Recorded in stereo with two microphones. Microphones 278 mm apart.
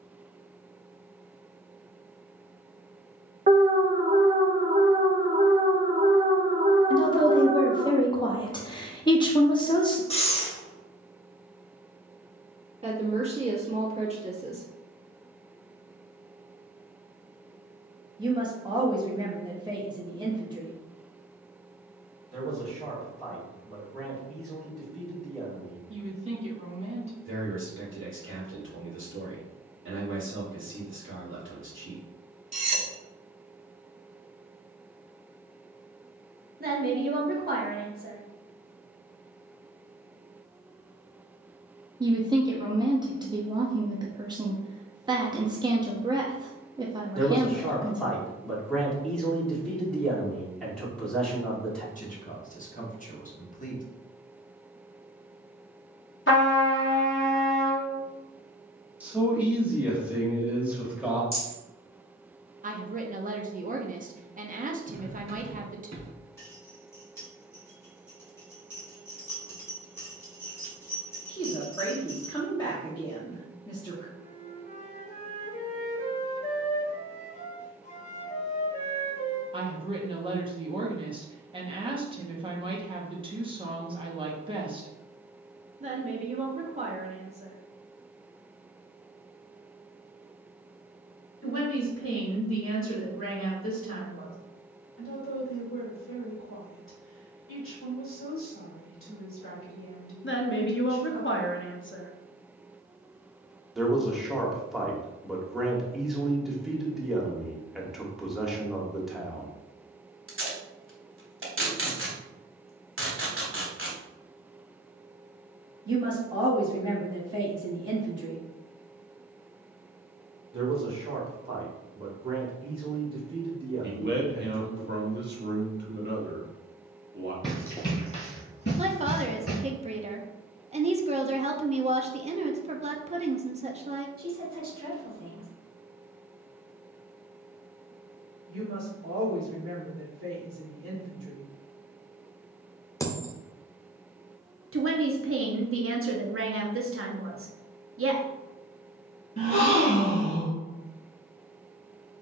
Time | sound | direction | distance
3.5 | an alarm | 25° right (ahead or behind) | 0.5 m
6.9 | a woman speaking | 15° left (ahead or behind) | 0.7 m
10.1 | breathing | 20° left (ahead or behind) | 0.6 m
12.8 | a woman speaking | 25° right (ahead or behind) | 1.3 m
18.2 | a woman speaking | 15° right (ahead or behind) | 0.8 m
22.3 | a man speaking | 5° left (ahead or behind) | 1.2 m
25.9 | a woman speaking | 25° right (ahead or behind) | 1.7 m
27.2 | a man speaking | 45° right (ahead or behind) | 1.9 m
32.5 | cutlery clinking | 65° right (ahead or behind) | 0.8 m
36.6 | a woman speaking | 35° right (ahead or behind) | 1.3 m
42.0 | a woman speaking | 15° right (ahead or behind) | 0.5 m
47.1 | a man speaking | 5° left (ahead or behind) | 2 m
52.0 | a man speaking | 30° left (ahead or behind) | 1.1 m
56.3 | a trumpet | 45° left (ahead or behind) | 1.4 m
59.0 | a man speaking | 5° right (ahead or behind) | 1.5 m
61.3 | a rattle | 35° left (ahead or behind) | 1.7 m
62.6 | a woman speaking | 30° right (ahead or behind) | 0.5 m
64.9 | cutlery clinking | 65° right (ahead or behind) | 1.0 m
66.4 | keys jangling | 10° left (ahead or behind) | 2 m
71.3 | a woman speaking | 15° left (ahead or behind) | 1.0 m
74.2 | a flute | 25° left (ahead or behind) | 1.0 m
79.5 | a woman speaking | 20° right (ahead or behind) | 0.9 m
85.8 | a woman speaking | 25° right (ahead or behind) | 0.8 m
91.4 | a woman speaking | 50° left (ahead or behind) | 2 m
95.0 | a woman speaking | 50° left (ahead or behind) | 2 m
100.2 | a woman speaking | 45° left (ahead or behind) | 0.7 m
103.8 | a man speaking | centre (ahead or behind) | 1.1 m
110.3 | tape being pulled | 50° right (ahead or behind) | 1.2 m
115.8 | a woman speaking | 15° right (ahead or behind) | 1.9 m
120.5 | a man speaking | 20° right (ahead or behind) | 1.8 m
123.8 | a man speaking | 40° right (ahead or behind) | 1.1 m
127.4 | running footsteps | centre (ahead or behind) | 1.5 m
128.8 | a woman speaking | 25° right (ahead or behind) | 0.5 m
134.2 | a woman speaking | 30° right (ahead or behind) | 2 m
138.5 | a woman speaking | 40° right (ahead or behind) | 2 m
143.0 | a dropped coin | 10° left (ahead or behind) | 0.5 m
144.7 | a woman speaking | 50° right (ahead or behind) | 0.7 m
149.4 | a gasp | 25° left (ahead or behind) | 2 m